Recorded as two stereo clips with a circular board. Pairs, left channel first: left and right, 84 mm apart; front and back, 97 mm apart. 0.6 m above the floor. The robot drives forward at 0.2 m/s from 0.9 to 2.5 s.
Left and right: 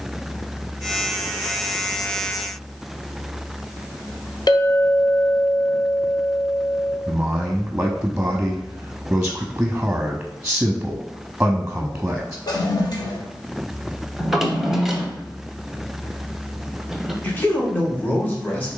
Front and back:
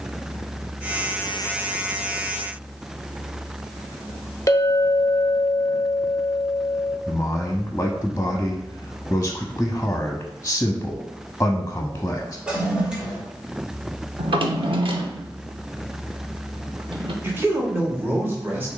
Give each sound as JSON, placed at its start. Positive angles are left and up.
{"t": 4.5, "sound": "a clink", "azimuth_deg": 55, "distance_m": 1.0}
{"t": 7.1, "sound": "a man speaking", "azimuth_deg": -20, "distance_m": 0.6}
{"t": 12.5, "sound": "a toilet flushing", "azimuth_deg": 100, "distance_m": 1.0}
{"t": 14.2, "sound": "a drawer", "azimuth_deg": -175, "distance_m": 0.6}
{"t": 17.2, "sound": "a man speaking", "azimuth_deg": 140, "distance_m": 1.0}